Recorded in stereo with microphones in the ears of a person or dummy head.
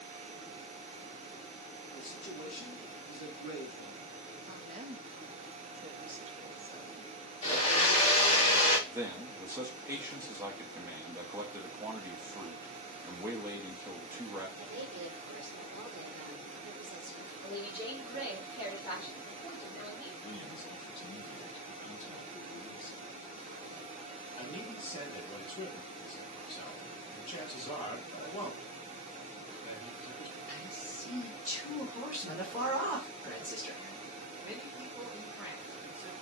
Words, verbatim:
The situation is a grave one. Amen, said Mister Then, with such patience as I could command, I collected a quantity of fruit and waylaid until the two rats. I think it, of course, the world of them. Lady Jane Grey, Harry Fashion, Williams offers an infinite intimate reviews. I needn't say that when it's written, he said to himself, the chances are I won't. I see two horsemen afar off, cried Sister Anne. Many people in France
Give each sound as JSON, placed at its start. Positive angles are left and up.
{"t": 1.9, "sound": "a man speaking", "side_deg": 75, "distance_m": 1.3}
{"t": 4.5, "sound": "a woman speaking", "side_deg": -25, "distance_m": 0.5}
{"t": 7.4, "sound": "a blender", "side_deg": 40, "distance_m": 1.3}
{"t": 8.9, "sound": "a man speaking", "side_deg": -10, "distance_m": 0.7}
{"t": 14.6, "sound": "a woman speaking", "side_deg": -50, "distance_m": 1.0}
{"t": 17.4, "sound": "a woman speaking", "side_deg": 35, "distance_m": 1.4}
{"t": 20.2, "sound": "a man speaking", "side_deg": 75, "distance_m": 0.8}
{"t": 24.4, "sound": "a man speaking", "side_deg": 30, "distance_m": 1.0}
{"t": 30.5, "sound": "a man speaking", "side_deg": 5, "distance_m": 1.1}
{"t": 34.4, "sound": "a man speaking", "side_deg": -5, "distance_m": 1.0}